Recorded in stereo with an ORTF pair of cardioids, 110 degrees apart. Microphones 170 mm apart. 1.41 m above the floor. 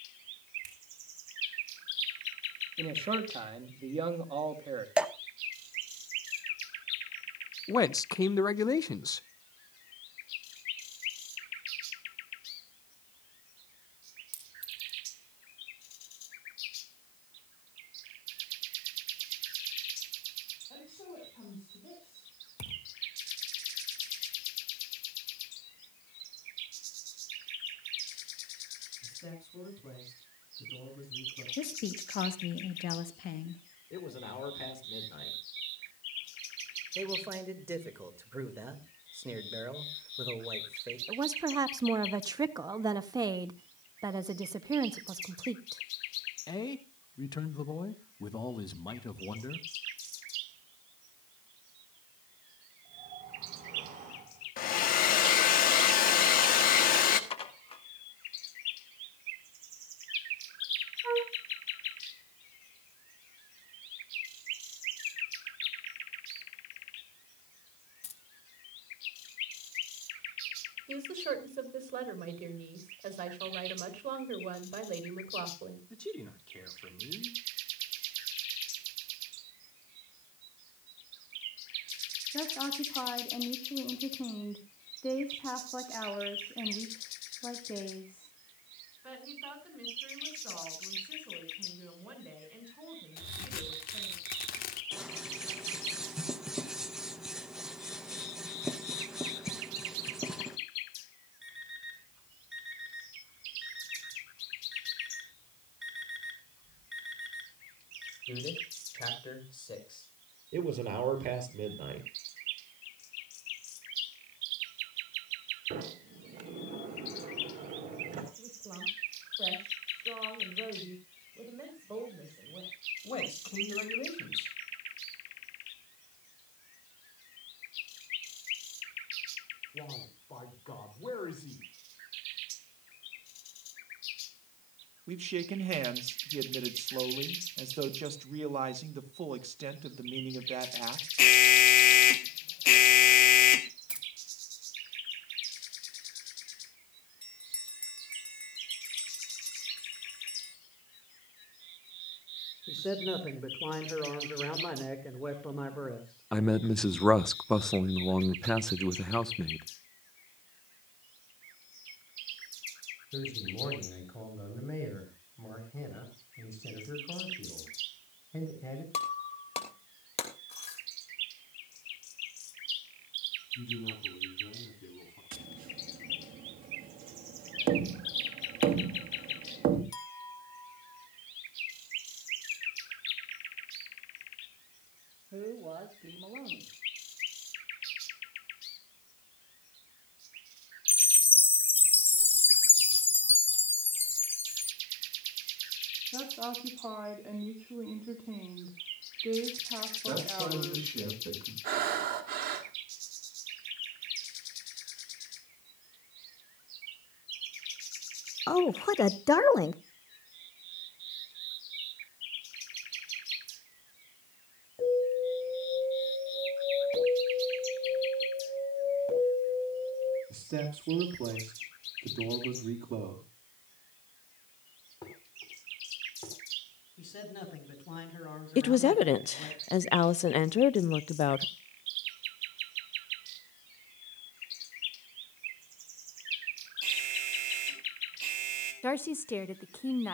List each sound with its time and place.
0.6 s a finger snap: 60° right, 5 m
2.8 s a man speaking: 35° right, 2 m
5.0 s dripping: 5° right, 0.9 m
7.7 s a man speaking: 25° left, 0.6 m
14.3 s a clink: 40° right, 4.5 m
20.7 s a woman speaking: 35° left, 6.5 m
22.6 s a thud: 45° left, 2.5 m
29.0 s a man speaking: 20° left, 9.5 m
31.6 s a woman speaking: 65° left, 1.6 m
33.9 s a man speaking: 70° left, 4 m
37.0 s a man speaking: 15° right, 2.5 m
41.1 s a woman speaking: 25° right, 1.1 m
46.5 s a man speaking: 25° left, 1.3 m
52.9 s a whoosh: 50° right, 9 m
54.6 s a hair dryer: 65° left, 1.5 m
57.3 s dishes clattering: 35° left, 1.5 m
61.0 s a flute: 10° right, 6 m
68.0 s keys jangling: 45° left, 1.3 m
70.9 s a woman speaking: 55° right, 4.5 m
75.9 s a man speaking: 5° left, 3 m
82.3 s a woman speaking: 10° left, 2.5 m
89.0 s a woman speaking: 10° right, 7.5 m
93.2 s a crack: 65° left, 1.9 m
94.9 s scissors: 5° right, 1.1 m
101.4 s an alarm clock: straight ahead, 6.5 m
108.3 s a man speaking: 30° left, 5 m
110.5 s a man speaking: 65° right, 4.5 m
115.7 s a sliding door: 55° right, 4.5 m
118.3 s a woman speaking: 15° right, 5.5 m
123.0 s a man speaking: 40° left, 6.5 m
129.7 s a man speaking: 35° left, 3.5 m
135.1 s a man speaking: 45° right, 1.7 m
141.2 s an alarm: 65° left, 0.7 m
143.9 s keys jangling: 5° right, 1.9 m
147.2 s a bell: 10° left, 3.5 m
152.7 s a man speaking: 5° left, 2.5 m
156.3 s a man speaking: 5° left, 0.8 m
163.1 s a man speaking: 15° left, 5 m
168.9 s breaking glass: 40° left, 3 m
173.6 s a man speaking: 55° left, 9.5 m
175.3 s tapping: 60° right, 1.9 m
179.9 s a clink: 25° left, 2.5 m
185.3 s a man speaking: 45° right, 2 m
190.9 s a chime: 15° left, 0.6 m
196.1 s a woman speaking: 10° right, 3 m
200.1 s a man speaking: 30° right, 7 m
201.6 s breathing: 65° right, 2 m
208.5 s a woman speaking: 20° left, 0.6 m
214.8 s an alarm: 50° left, 8.5 m
220.3 s a man speaking: 60° right, 2 m
225.0 s dishes clattering: 25° left, 5 m
227.0 s a man speaking: 55° left, 5.5 m
228.6 s a woman speaking: 45° left, 0.6 m
236.8 s an alarm: 60° right, 3.5 m
238.8 s a woman speaking: 15° left, 0.8 m